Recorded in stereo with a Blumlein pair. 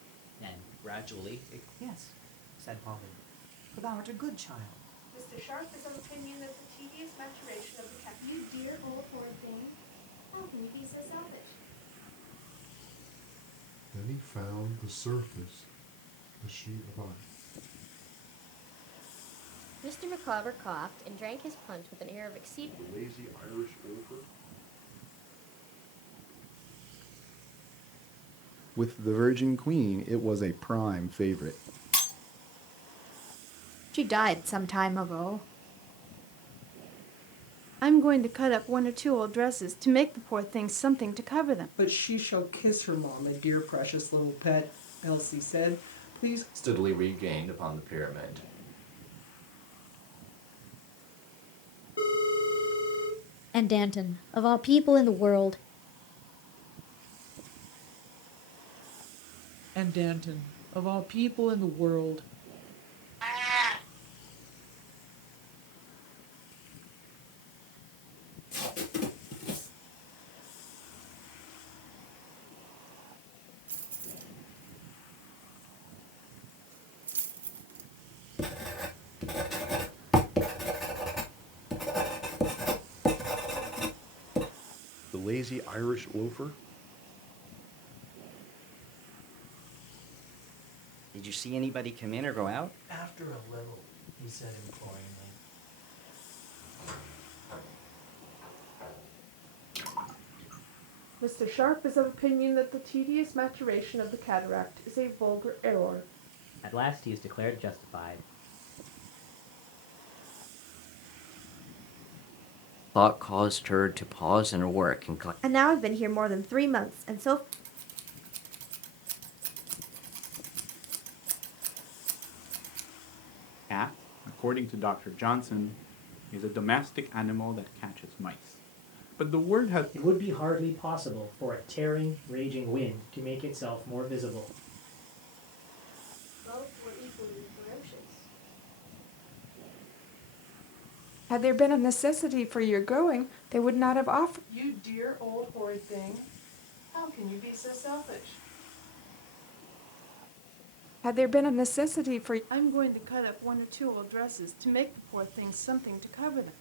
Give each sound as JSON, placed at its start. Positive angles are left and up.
{"t": 0.4, "sound": "a man speaking", "azimuth_deg": 40, "distance_m": 2.5}
{"t": 1.8, "sound": "a man speaking", "azimuth_deg": -40, "distance_m": 1.8}
{"t": 5.1, "sound": "a woman speaking", "azimuth_deg": 25, "distance_m": 6.0}
{"t": 8.2, "sound": "a woman speaking", "azimuth_deg": 65, "distance_m": 2.5}
{"t": 13.9, "sound": "a man speaking", "azimuth_deg": -5, "distance_m": 4.0}
{"t": 19.8, "sound": "a woman speaking", "azimuth_deg": -25, "distance_m": 1.0}
{"t": 22.8, "sound": "a man speaking", "azimuth_deg": 0, "distance_m": 3.0}
{"t": 28.8, "sound": "a man speaking", "azimuth_deg": -10, "distance_m": 0.7}
{"t": 31.9, "sound": "breaking glass", "azimuth_deg": 30, "distance_m": 3.5}
{"t": 33.9, "sound": "a woman speaking", "azimuth_deg": -10, "distance_m": 0.8}
{"t": 37.8, "sound": "a woman speaking", "azimuth_deg": -25, "distance_m": 0.7}
{"t": 41.8, "sound": "a woman speaking", "azimuth_deg": 65, "distance_m": 1.3}
{"t": 46.5, "sound": "a man speaking", "azimuth_deg": -50, "distance_m": 2.5}
{"t": 52.0, "sound": "a phone ringing", "azimuth_deg": 70, "distance_m": 2.0}
{"t": 53.5, "sound": "a woman speaking", "azimuth_deg": 25, "distance_m": 0.6}
{"t": 59.8, "sound": "a woman speaking", "azimuth_deg": -45, "distance_m": 0.8}
{"t": 63.2, "sound": "a cat meowing", "azimuth_deg": -15, "distance_m": 1.6}
{"t": 68.5, "sound": "tape being pulled", "azimuth_deg": 25, "distance_m": 4.5}
{"t": 73.7, "sound": "keys jangling", "azimuth_deg": -70, "distance_m": 0.9}
{"t": 78.4, "sound": "writing", "azimuth_deg": 10, "distance_m": 2.5}
{"t": 85.1, "sound": "a man speaking", "azimuth_deg": -5, "distance_m": 0.6}
{"t": 91.1, "sound": "a man speaking", "azimuth_deg": -25, "distance_m": 0.9}
{"t": 92.9, "sound": "a man speaking", "azimuth_deg": 35, "distance_m": 5.5}
{"t": 96.6, "sound": "a cupboard door", "azimuth_deg": 35, "distance_m": 4.5}
{"t": 99.8, "sound": "a splash", "azimuth_deg": 5, "distance_m": 4.0}
{"t": 101.2, "sound": "a woman speaking", "azimuth_deg": -60, "distance_m": 0.7}
{"t": 106.6, "sound": "a man speaking", "azimuth_deg": 50, "distance_m": 0.6}
{"t": 113.0, "sound": "a man speaking", "azimuth_deg": 20, "distance_m": 0.6}
{"t": 115.4, "sound": "a woman speaking", "azimuth_deg": -25, "distance_m": 0.7}
{"t": 117.5, "sound": "scissors", "azimuth_deg": -55, "distance_m": 1.0}
{"t": 123.7, "sound": "a man speaking", "azimuth_deg": 40, "distance_m": 1.1}
{"t": 129.9, "sound": "a man speaking", "azimuth_deg": 5, "distance_m": 1.9}
{"t": 136.4, "sound": "a woman speaking", "azimuth_deg": 35, "distance_m": 4.0}
{"t": 141.3, "sound": "a woman speaking", "azimuth_deg": 20, "distance_m": 0.9}
{"t": 144.5, "sound": "a woman speaking", "azimuth_deg": 55, "distance_m": 5.0}
{"t": 151.0, "sound": "a woman speaking", "azimuth_deg": 5, "distance_m": 0.5}
{"t": 152.5, "sound": "a woman speaking", "azimuth_deg": -70, "distance_m": 0.6}